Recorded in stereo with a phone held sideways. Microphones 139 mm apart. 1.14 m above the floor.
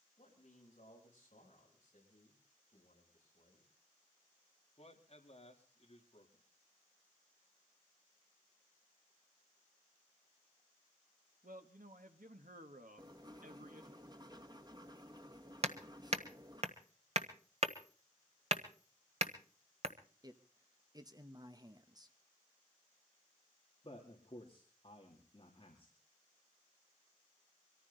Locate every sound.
0.2 s a man speaking: 50° left (ahead or behind), 6.5 m
4.8 s a man speaking: 45° left (ahead or behind), 3 m
11.4 s a man speaking: 80° right, 1.2 m
13.0 s writing: 30° right (ahead or behind), 0.9 m
15.6 s hammering: 50° right (ahead or behind), 1.3 m
20.2 s a man speaking: 25° right (ahead or behind), 1.1 m
23.8 s a man speaking: 40° left (ahead or behind), 3 m